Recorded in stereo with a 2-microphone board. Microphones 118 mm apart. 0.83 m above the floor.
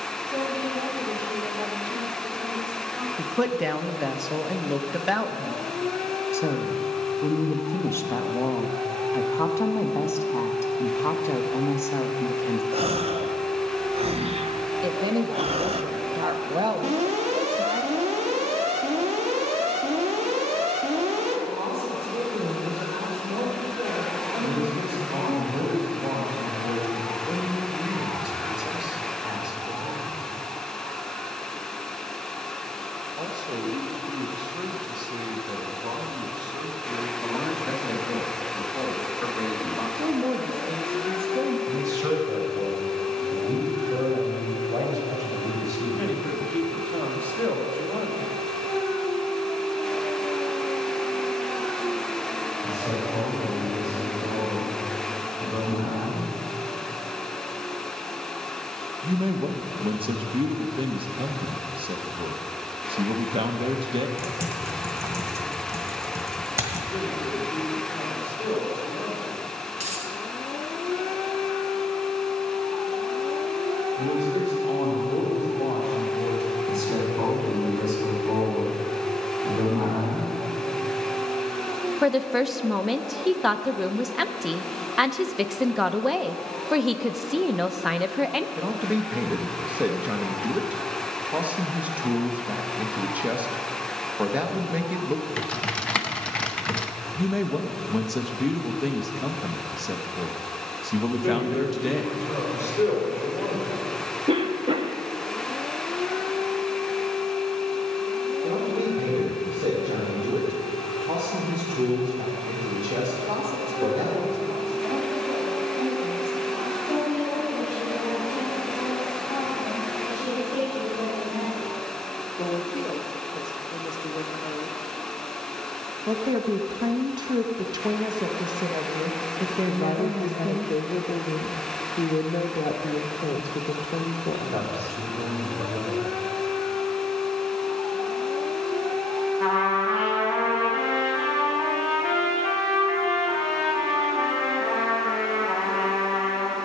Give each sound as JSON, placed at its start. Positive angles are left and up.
{"t": 0.3, "sound": "a woman speaking", "side_deg": -40, "distance_m": 2.5}
{"t": 3.2, "sound": "a woman speaking", "side_deg": -5, "distance_m": 0.9}
{"t": 6.3, "sound": "a woman speaking", "side_deg": 20, "distance_m": 0.8}
{"t": 12.7, "sound": "a gasp", "side_deg": -55, "distance_m": 0.5}
{"t": 14.8, "sound": "a woman speaking", "side_deg": -40, "distance_m": 0.8}
{"t": 16.8, "sound": "an alarm", "side_deg": -70, "distance_m": 1.5}
{"t": 21.5, "sound": "a woman speaking", "side_deg": -50, "distance_m": 2.0}
{"t": 24.4, "sound": "a man speaking", "side_deg": -50, "distance_m": 3.5}
{"t": 27.3, "sound": "a woman speaking", "side_deg": -5, "distance_m": 2.0}
{"t": 33.2, "sound": "a man speaking", "side_deg": -35, "distance_m": 1.3}
{"t": 37.2, "sound": "a man speaking", "side_deg": 5, "distance_m": 1.7}
{"t": 40.0, "sound": "a woman speaking", "side_deg": -50, "distance_m": 1.1}
{"t": 41.7, "sound": "a man speaking", "side_deg": -30, "distance_m": 3.0}
{"t": 46.0, "sound": "a man speaking", "side_deg": 15, "distance_m": 2.0}
{"t": 52.6, "sound": "a man speaking", "side_deg": 5, "distance_m": 4.0}
{"t": 59.0, "sound": "a man speaking", "side_deg": -45, "distance_m": 1.0}
{"t": 64.2, "sound": "typing on a keyboard", "side_deg": -25, "distance_m": 1.5}
{"t": 66.9, "sound": "a man speaking", "side_deg": 10, "distance_m": 3.0}
{"t": 69.8, "sound": "a dropped coin", "side_deg": -75, "distance_m": 2.5}
{"t": 74.0, "sound": "a man speaking", "side_deg": 45, "distance_m": 1.9}
{"t": 76.7, "sound": "a man speaking", "side_deg": 0, "distance_m": 5.5}
{"t": 82.0, "sound": "a woman speaking", "side_deg": 0, "distance_m": 0.6}
{"t": 88.6, "sound": "a man speaking", "side_deg": -10, "distance_m": 0.9}
{"t": 95.4, "sound": "typing on a keyboard", "side_deg": 10, "distance_m": 0.6}
{"t": 97.2, "sound": "a man speaking", "side_deg": 0, "distance_m": 0.8}
{"t": 101.2, "sound": "a man speaking", "side_deg": 25, "distance_m": 3.0}
{"t": 104.3, "sound": "a cough", "side_deg": -45, "distance_m": 0.9}
{"t": 108.4, "sound": "a man speaking", "side_deg": -65, "distance_m": 2.0}
{"t": 113.2, "sound": "a woman speaking", "side_deg": -65, "distance_m": 2.5}
{"t": 116.8, "sound": "a woman speaking", "side_deg": 0, "distance_m": 5.5}
{"t": 122.4, "sound": "a woman speaking", "side_deg": 35, "distance_m": 0.9}
{"t": 126.1, "sound": "a woman speaking", "side_deg": -35, "distance_m": 0.9}
{"t": 129.7, "sound": "a woman speaking", "side_deg": 50, "distance_m": 0.7}
{"t": 134.3, "sound": "a man speaking", "side_deg": -55, "distance_m": 2.0}
{"t": 139.4, "sound": "a trumpet", "side_deg": -5, "distance_m": 5.0}